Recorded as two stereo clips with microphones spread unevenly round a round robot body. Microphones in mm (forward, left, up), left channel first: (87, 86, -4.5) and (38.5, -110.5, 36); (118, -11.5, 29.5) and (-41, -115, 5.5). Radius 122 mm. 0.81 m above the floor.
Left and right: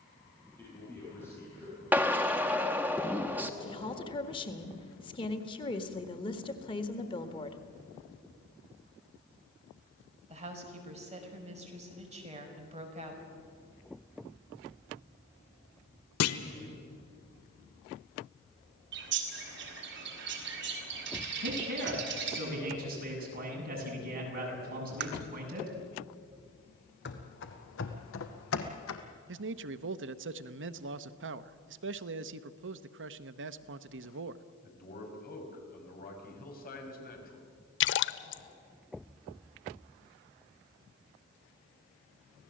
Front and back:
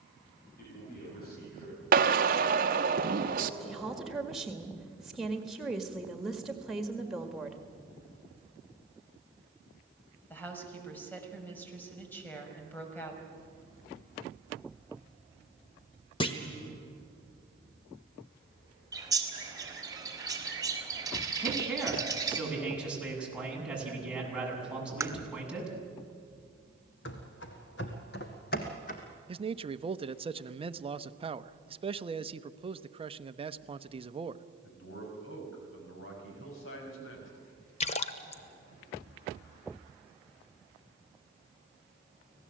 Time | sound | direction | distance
0.6 | a man speaking | straight ahead | 8 m
1.9 | a drill | 170° left | 0.8 m
3.6 | a woman speaking | 130° left | 1.6 m
10.3 | a woman speaking | 45° right | 5.5 m
16.2 | a clunk | 100° left | 1.1 m
18.9 | a bird | 75° right | 4.5 m
21.4 | a man speaking | 65° right | 8 m
25.0 | a crack | 75° right | 1.9 m
27.1 | running footsteps | 45° left | 2 m
29.3 | a man speaking | 100° right | 0.9 m
34.6 | a man speaking | 40° left | 6 m
37.8 | a splash | 70° left | 0.6 m